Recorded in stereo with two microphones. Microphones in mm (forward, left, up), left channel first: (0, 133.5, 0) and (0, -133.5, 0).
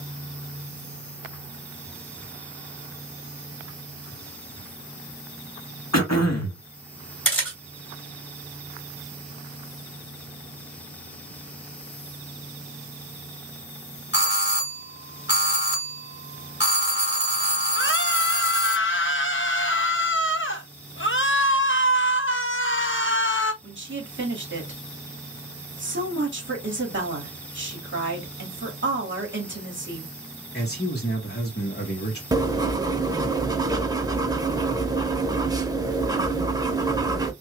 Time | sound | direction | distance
5.9 | throat clearing | 75° left (ahead or behind) | 1.4 m
7.2 | a camera shutter | 55° left (ahead or behind) | 3 m
14.1 | a doorbell | 40° left (ahead or behind) | 2.5 m
17.8 | a scream | 45° left (ahead or behind) | 0.7 m
23.6 | a woman speaking | 45° right (ahead or behind) | 1.7 m
30.5 | a man speaking | 40° left (ahead or behind) | 0.9 m
32.3 | writing | 15° right (ahead or behind) | 0.6 m